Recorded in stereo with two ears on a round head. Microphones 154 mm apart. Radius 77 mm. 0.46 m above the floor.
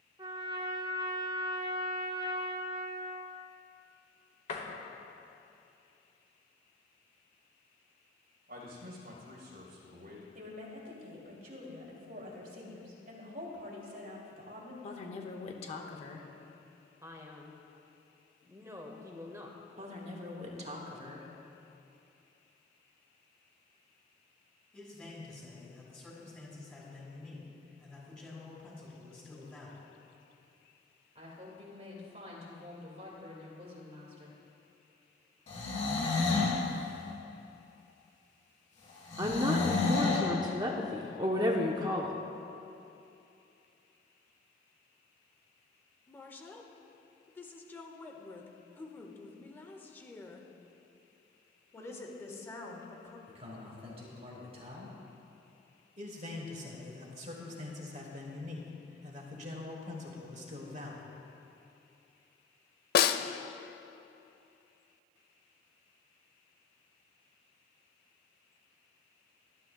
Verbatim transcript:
I dismissed my three serfs who were waiting. They were met at the gate by Julia and four other seniors, and the whole party set out for the autumn. Mother never would talk of her. I, um... No, he will not. Mother never would talk of her. It is vain to say that the circumstances had been unique, and that the general principle was still valid. I hope you made fine to hold a viper in your bosom, master. I'm not informed on telepathy, or whatever you call it. Marcia, this is John Whitworth, who roomed with me last year. What is it, this sound? Become an authentic part of the town? It is vain to say that the circumstances have been unique, and that the general principle is still valid.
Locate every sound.
0.2 s a trumpet: 25° right (ahead or behind), 0.6 m
4.5 s a door slam: 45° left (ahead or behind), 1.5 m
8.5 s a man speaking: 60° right (ahead or behind), 3 m
10.3 s a woman speaking: 55° right (ahead or behind), 2 m
14.8 s a woman speaking: 40° left (ahead or behind), 1.1 m
17.0 s a man speaking: 15° right (ahead or behind), 1.3 m
19.8 s a woman speaking: 40° right (ahead or behind), 1.3 m
24.7 s a man speaking: 10° left (ahead or behind), 3.5 m
31.1 s a woman speaking: 40° right (ahead or behind), 2.5 m
35.5 s snoring: 40° left (ahead or behind), 4 m
39.2 s a woman speaking: 25° right (ahead or behind), 0.7 m
46.1 s a woman speaking: 10° left (ahead or behind), 1.2 m
51.7 s a woman speaking: 20° left (ahead or behind), 1.6 m
53.3 s a man speaking: 40° right (ahead or behind), 4.5 m
56.0 s a man speaking: 40° right (ahead or behind), 1.5 m
63.0 s a snare drum: 60° left (ahead or behind), 0.5 m